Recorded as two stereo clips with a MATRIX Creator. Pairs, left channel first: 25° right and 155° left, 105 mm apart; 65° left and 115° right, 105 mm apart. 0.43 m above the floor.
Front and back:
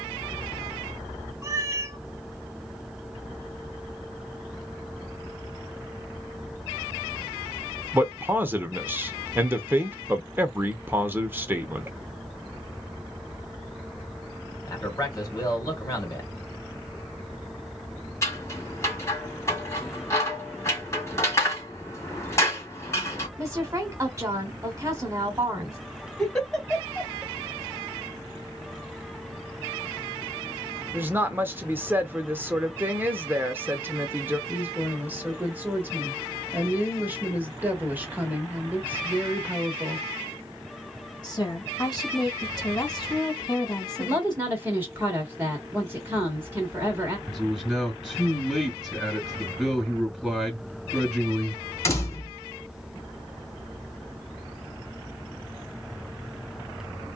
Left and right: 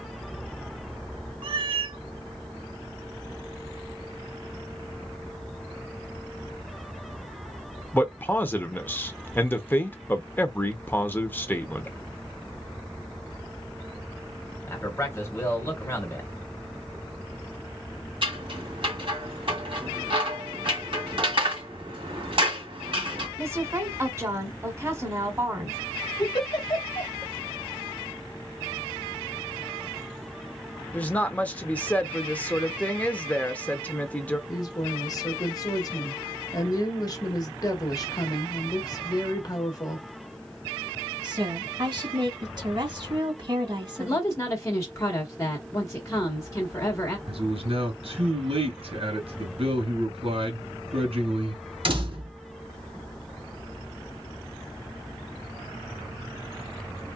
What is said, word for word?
But positiveness and the fate of every positive statement. After breakfast, we'll look around a bit. Mister Frank Upjohn of Castleknow Barnes. There's not much to be said for this sort of thing, is there? Said Timothy Dur- These royalists are good swordsmen, and the Englishman is devilish cunning and looks very powerful. Sir, I should make a terrestrial paradise. But love is not a finished product that, once it comes, can forever act. As it was now too late to add it to the bill, he replied, grudgingly.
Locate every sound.
1.4 s a cat meowing: 145° right, 0.6 m
7.9 s a man speaking: 115° left, 0.8 m
14.6 s a man speaking: 20° left, 1.6 m
18.2 s scissors: 85° right, 1.8 m
23.4 s a woman speaking: 160° right, 1.3 m
26.2 s a giggle: 60° left, 2 m
30.9 s a woman speaking: 120° left, 0.8 m
34.5 s a woman speaking: 95° left, 1.5 m
41.2 s a woman speaking: 65° right, 2 m
44.0 s a woman speaking: 105° left, 1.6 m
47.3 s a man speaking: 110° right, 2.5 m
51.9 s a door slam: 85° right, 1.9 m